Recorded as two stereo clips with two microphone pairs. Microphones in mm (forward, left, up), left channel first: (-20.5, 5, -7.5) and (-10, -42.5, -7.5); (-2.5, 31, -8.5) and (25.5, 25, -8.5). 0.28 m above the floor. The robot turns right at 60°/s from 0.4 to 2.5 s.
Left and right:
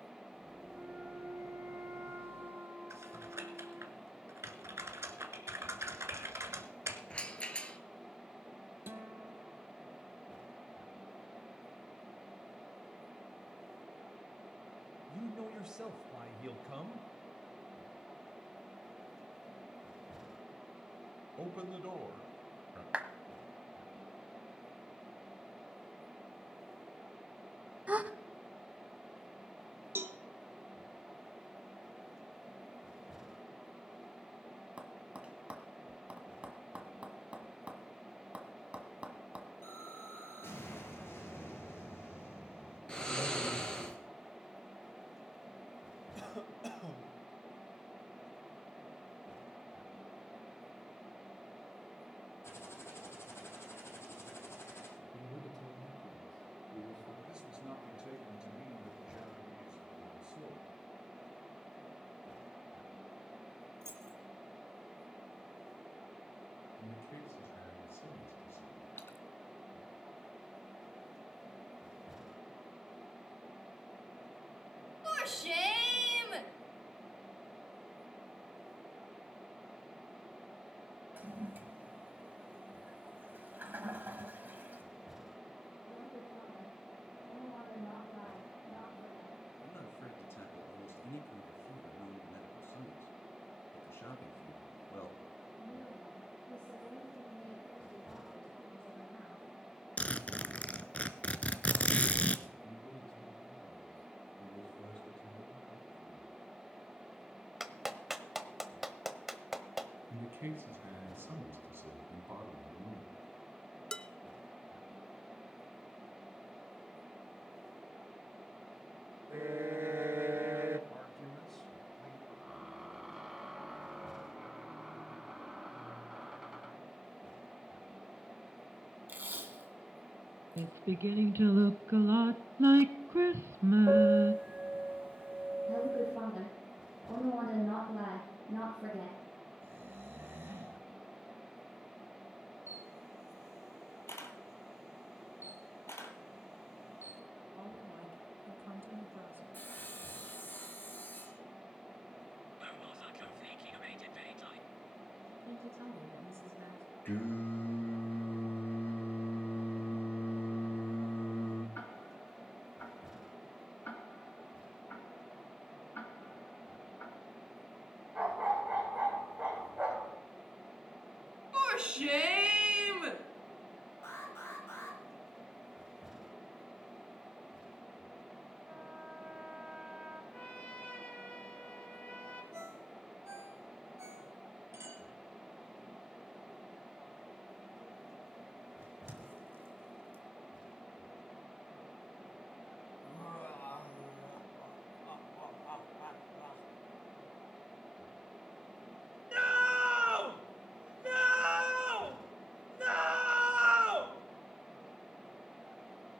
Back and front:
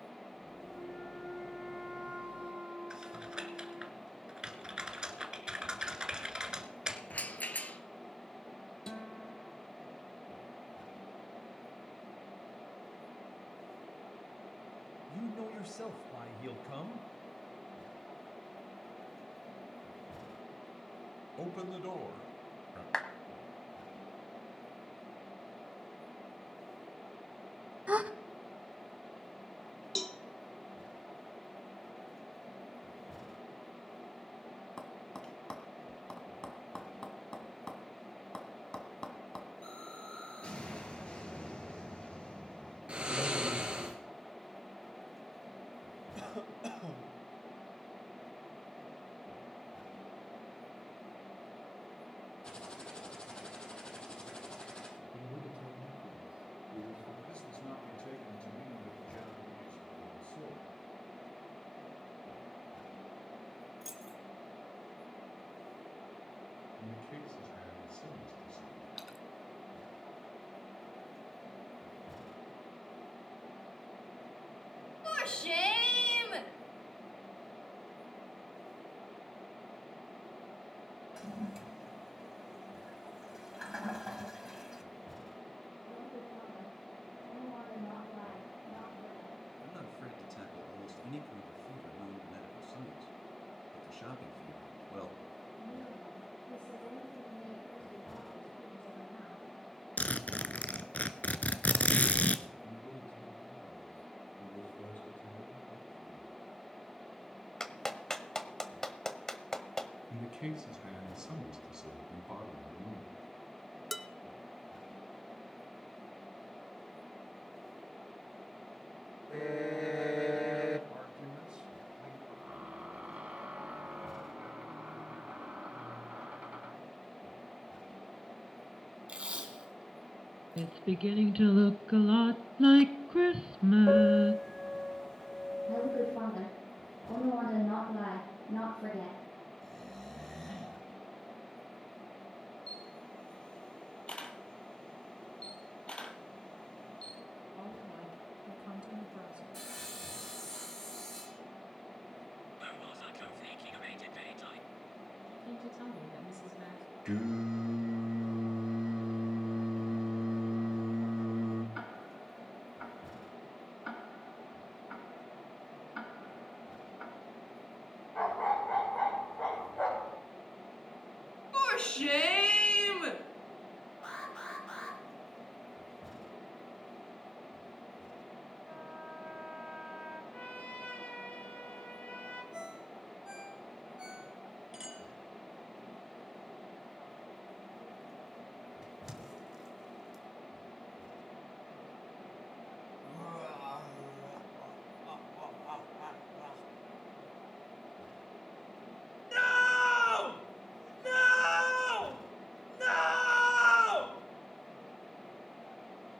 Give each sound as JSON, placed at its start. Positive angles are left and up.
{"t": 0.7, "sound": "a flute", "azimuth_deg": -140, "distance_m": 2.5}
{"t": 2.9, "sound": "typing on a keyboard", "azimuth_deg": -70, "distance_m": 1.4}
{"t": 7.1, "sound": "a rattle", "azimuth_deg": 170, "distance_m": 1.1}
{"t": 8.9, "sound": "a guitar", "azimuth_deg": -120, "distance_m": 1.3}
{"t": 15.1, "sound": "a man speaking", "azimuth_deg": -120, "distance_m": 1.1}
{"t": 21.4, "sound": "a man speaking", "azimuth_deg": -90, "distance_m": 1.2}
{"t": 22.9, "sound": "a clap", "azimuth_deg": -130, "distance_m": 1.2}
{"t": 27.9, "sound": "a gasp", "azimuth_deg": -25, "distance_m": 0.6}
{"t": 29.9, "sound": "a cowbell", "azimuth_deg": -105, "distance_m": 0.9}
{"t": 34.8, "sound": "tapping", "azimuth_deg": -135, "distance_m": 1.7}
{"t": 39.6, "sound": "an explosion", "azimuth_deg": 130, "distance_m": 5.5}
{"t": 42.9, "sound": "snoring", "azimuth_deg": 30, "distance_m": 3.5}
{"t": 46.1, "sound": "a cough", "azimuth_deg": 5, "distance_m": 0.9}
{"t": 52.4, "sound": "typing on a keyboard", "azimuth_deg": 120, "distance_m": 4.5}
{"t": 55.0, "sound": "a man speaking", "azimuth_deg": 15, "distance_m": 4.0}
{"t": 57.2, "sound": "a man speaking", "azimuth_deg": -150, "distance_m": 4.0}
{"t": 63.8, "sound": "keys jangling", "azimuth_deg": -90, "distance_m": 2.5}
{"t": 66.8, "sound": "a man speaking", "azimuth_deg": 120, "distance_m": 4.5}
{"t": 69.0, "sound": "a splash", "azimuth_deg": 75, "distance_m": 1.0}
{"t": 75.0, "sound": "a shout", "azimuth_deg": -165, "distance_m": 2.0}
{"t": 81.2, "sound": "a toilet flushing", "azimuth_deg": -80, "distance_m": 1.4}
{"t": 85.9, "sound": "a woman speaking", "azimuth_deg": 140, "distance_m": 8.0}
{"t": 89.6, "sound": "a man speaking", "azimuth_deg": 90, "distance_m": 2.5}
{"t": 95.6, "sound": "a woman speaking", "azimuth_deg": 165, "distance_m": 4.0}
{"t": 100.0, "sound": "a zipper", "azimuth_deg": 160, "distance_m": 0.8}
{"t": 102.5, "sound": "a man speaking", "azimuth_deg": 170, "distance_m": 7.5}
{"t": 107.6, "sound": "a clap", "azimuth_deg": -155, "distance_m": 1.0}
{"t": 110.1, "sound": "a man speaking", "azimuth_deg": -65, "distance_m": 3.0}
{"t": 113.9, "sound": "dishes clattering", "azimuth_deg": 70, "distance_m": 0.6}
{"t": 119.3, "sound": "a violin", "azimuth_deg": -110, "distance_m": 0.9}
{"t": 120.9, "sound": "a man speaking", "azimuth_deg": 20, "distance_m": 1.9}
{"t": 122.3, "sound": "a squeak", "azimuth_deg": 0, "distance_m": 1.0}
{"t": 129.1, "sound": "tape being pulled", "azimuth_deg": -45, "distance_m": 2.0}
{"t": 130.6, "sound": "singing", "azimuth_deg": -70, "distance_m": 0.5}
{"t": 133.9, "sound": "a piano", "azimuth_deg": -120, "distance_m": 6.0}
{"t": 135.7, "sound": "a woman speaking", "azimuth_deg": -165, "distance_m": 6.0}
{"t": 139.6, "sound": "snoring", "azimuth_deg": -115, "distance_m": 2.5}
{"t": 142.7, "sound": "a camera shutter", "azimuth_deg": 120, "distance_m": 2.0}
{"t": 147.6, "sound": "a woman speaking", "azimuth_deg": -40, "distance_m": 3.0}
{"t": 149.5, "sound": "sawing", "azimuth_deg": 105, "distance_m": 2.0}
{"t": 152.6, "sound": "whispering", "azimuth_deg": -90, "distance_m": 0.9}
{"t": 155.3, "sound": "a woman speaking", "azimuth_deg": -85, "distance_m": 3.5}
{"t": 157.1, "sound": "singing", "azimuth_deg": 55, "distance_m": 2.5}
{"t": 161.8, "sound": "ticking", "azimuth_deg": 60, "distance_m": 2.0}
{"t": 168.2, "sound": "a dog barking", "azimuth_deg": -145, "distance_m": 5.5}
{"t": 171.5, "sound": "a shout", "azimuth_deg": -145, "distance_m": 2.5}
{"t": 174.0, "sound": "an alarm", "azimuth_deg": 120, "distance_m": 5.0}
{"t": 178.7, "sound": "a trumpet", "azimuth_deg": -30, "distance_m": 1.9}
{"t": 180.3, "sound": "a trumpet", "azimuth_deg": 160, "distance_m": 2.5}
{"t": 182.5, "sound": "a ringtone", "azimuth_deg": -70, "distance_m": 5.5}
{"t": 184.7, "sound": "a clink", "azimuth_deg": -80, "distance_m": 5.0}
{"t": 188.8, "sound": "a crack", "azimuth_deg": -75, "distance_m": 2.5}
{"t": 193.0, "sound": "laughter", "azimuth_deg": 70, "distance_m": 1.4}
{"t": 199.3, "sound": "a scream", "azimuth_deg": -120, "distance_m": 1.1}